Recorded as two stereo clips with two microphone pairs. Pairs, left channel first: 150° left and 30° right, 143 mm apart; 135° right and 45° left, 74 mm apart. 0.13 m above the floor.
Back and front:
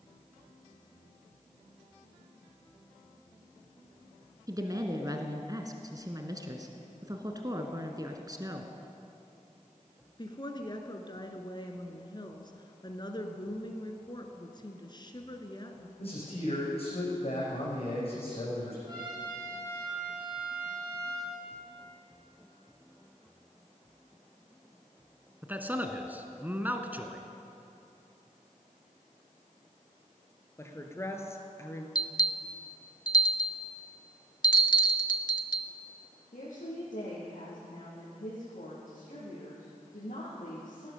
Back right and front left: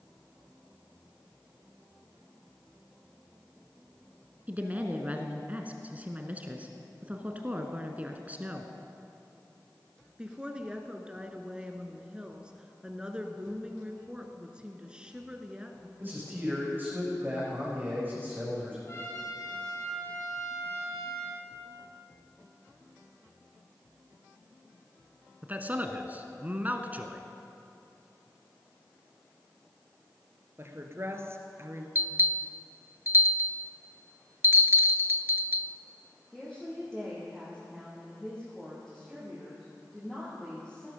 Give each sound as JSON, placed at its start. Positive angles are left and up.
{"t": 4.5, "sound": "a woman speaking", "azimuth_deg": 0, "distance_m": 1.1}
{"t": 10.2, "sound": "a woman speaking", "azimuth_deg": 115, "distance_m": 1.3}
{"t": 16.0, "sound": "a man speaking", "azimuth_deg": 105, "distance_m": 6.5}
{"t": 18.9, "sound": "a trumpet", "azimuth_deg": -90, "distance_m": 5.0}
{"t": 25.4, "sound": "a man speaking", "azimuth_deg": 25, "distance_m": 1.1}
{"t": 30.6, "sound": "a woman speaking", "azimuth_deg": 85, "distance_m": 1.7}
{"t": 31.9, "sound": "a bell", "azimuth_deg": 100, "distance_m": 0.5}
{"t": 36.3, "sound": "a woman speaking", "azimuth_deg": 135, "distance_m": 4.0}